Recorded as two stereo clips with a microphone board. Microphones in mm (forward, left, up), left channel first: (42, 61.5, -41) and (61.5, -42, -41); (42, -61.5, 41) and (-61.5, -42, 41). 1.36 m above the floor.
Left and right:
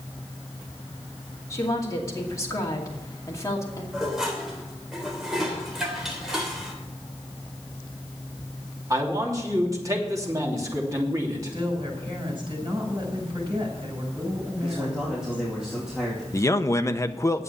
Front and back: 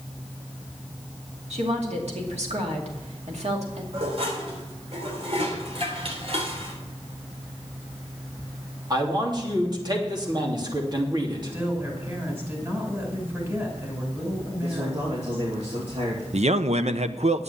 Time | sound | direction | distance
1.5 | a woman speaking | 160° left | 2.5 m
3.9 | dishes clattering | 165° right | 3 m
8.9 | a man speaking | 140° right | 3 m
11.4 | a woman speaking | 125° right | 5.5 m
14.6 | a man speaking | 165° right | 2.5 m
16.3 | a man speaking | 160° left | 0.7 m